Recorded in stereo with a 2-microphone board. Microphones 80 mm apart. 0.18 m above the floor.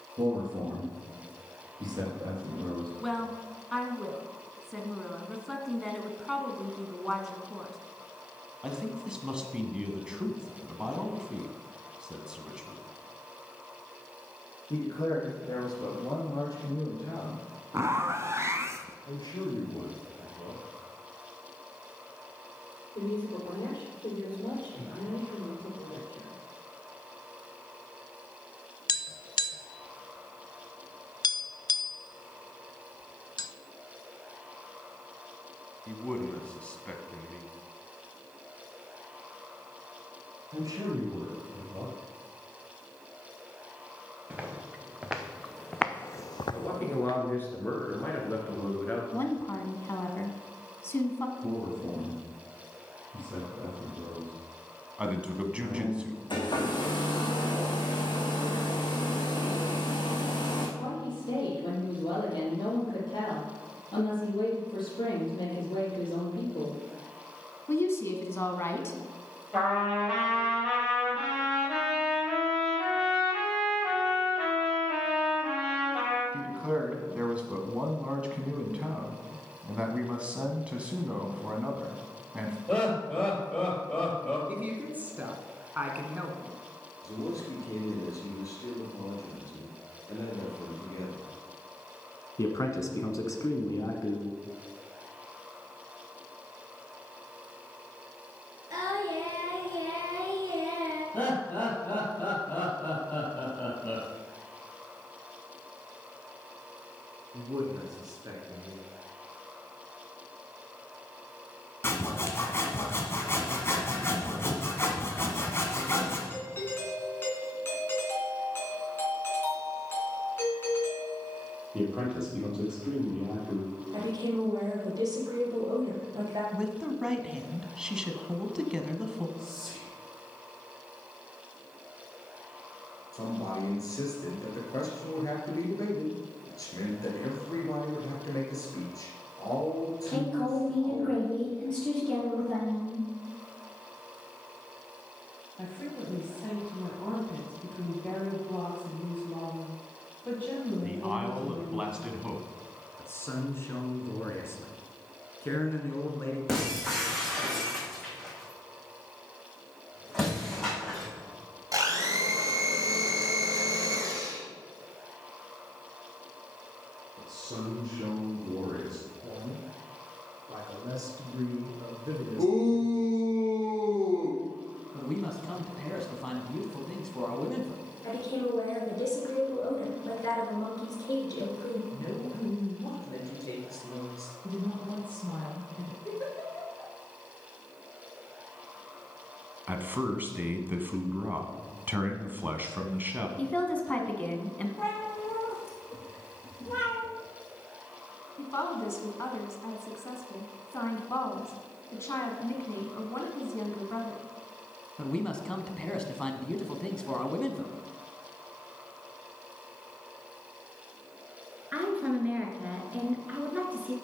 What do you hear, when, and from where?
0.2 s a man speaking: 55° right (ahead or behind), 4 m
3.0 s a woman speaking: centre (ahead or behind), 1.3 m
8.6 s a man speaking: 10° right (ahead or behind), 1.3 m
14.7 s a man speaking: 55° left (ahead or behind), 2.5 m
17.7 s a zipper: 35° right (ahead or behind), 0.9 m
19.1 s a man speaking: 60° left (ahead or behind), 3 m
22.9 s a woman speaking: 75° left (ahead or behind), 5.5 m
28.9 s tapping: 70° left (ahead or behind), 0.5 m
35.9 s a man speaking: 15° left (ahead or behind), 1.0 m
40.5 s a man speaking: 50° right (ahead or behind), 2.5 m
44.3 s footsteps: 20° right (ahead or behind), 2 m; by 47.2 s 60° left (ahead or behind), 1.1 m
46.5 s a man speaking: 25° left (ahead or behind), 2.5 m
49.1 s a woman speaking: 30° left (ahead or behind), 1.2 m
51.4 s a man speaking: 35° right (ahead or behind), 4 m
55.0 s a man speaking: 15° right (ahead or behind), 1.2 m
56.3 s a hair dryer: 85° left, 2.5 m
60.8 s a woman speaking: 70° left (ahead or behind), 4.5 m
67.7 s a woman speaking: 35° left (ahead or behind), 1.4 m
69.5 s a trumpet: 10° right (ahead or behind), 5.5 m
76.3 s a man speaking: 15° right (ahead or behind), 1.3 m
82.7 s laughter: 15° left (ahead or behind), 4 m
84.5 s a woman speaking: 20° right (ahead or behind), 1.6 m
87.0 s a man speaking: 45° left (ahead or behind), 3.5 m
92.4 s a man speaking: 45° left (ahead or behind), 1.4 m
98.7 s singing: 45° right (ahead or behind), 3.5 m
101.1 s laughter: 25° left (ahead or behind), 5 m
107.3 s a man speaking: 50° right (ahead or behind), 1.9 m
111.8 s sawing: 30° left (ahead or behind), 1.9 m
116.3 s a doorbell: 25° left (ahead or behind), 2.5 m
121.7 s a man speaking: 10° right (ahead or behind), 4 m
123.9 s a woman speaking: 55° right (ahead or behind), 3 m
126.5 s a woman speaking: 10° right (ahead or behind), 1.1 m
129.4 s whispering: 5° right (ahead or behind), 5.5 m
133.1 s a man speaking: 50° left (ahead or behind), 3 m
140.1 s a woman speaking: 10° left (ahead or behind), 4.5 m
145.6 s a woman speaking: 25° left (ahead or behind), 4 m
150.8 s a man speaking: 15° right (ahead or behind), 1.4 m
153.0 s a man speaking: 30° left (ahead or behind), 1.8 m
156.5 s breaking glass: 5° left (ahead or behind), 4.5 m
161.7 s a blender: 50° right (ahead or behind), 2.5 m
167.2 s a man speaking: 50° right (ahead or behind), 3.5 m
169.2 s a man speaking: 50° right (ahead or behind), 2.5 m
172.4 s a shout: 65° left (ahead or behind), 4 m
174.9 s a man speaking: 5° left (ahead or behind), 1.4 m
178.0 s a woman speaking: 50° left (ahead or behind), 3.5 m
181.9 s a woman speaking: 45° left (ahead or behind), 3 m
184.4 s a woman speaking: 15° left (ahead or behind), 3 m
186.1 s a giggle: 35° left (ahead or behind), 3 m
189.7 s a man speaking: 25° right (ahead or behind), 1.1 m
193.4 s a woman speaking: 20° left (ahead or behind), 1.5 m
194.8 s a cat meowing: 30° left (ahead or behind), 3 m
198.4 s a woman speaking: 35° left (ahead or behind), 1.6 m
205.0 s a man speaking: 10° left (ahead or behind), 1.1 m
211.7 s a woman speaking: 20° right (ahead or behind), 2 m